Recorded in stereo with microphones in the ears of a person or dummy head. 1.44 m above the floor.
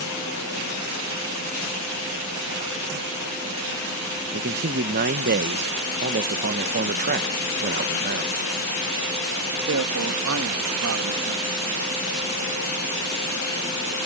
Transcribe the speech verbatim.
We continued nine days, almost upon the former track, when outward bound. Therefore, I am the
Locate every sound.
4.3 s a man speaking: 50° right (ahead or behind)
9.7 s a man speaking: 70° right (ahead or behind)